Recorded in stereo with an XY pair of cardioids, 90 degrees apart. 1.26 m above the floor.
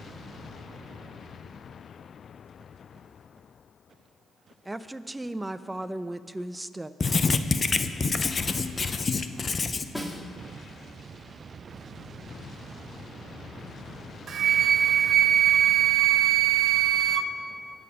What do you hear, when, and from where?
4.7 s a woman speaking: 15° right, 0.6 m
7.0 s writing: 35° left, 0.7 m
9.9 s a snare drum: 5° left, 1.9 m
14.3 s a flute: 65° right, 0.8 m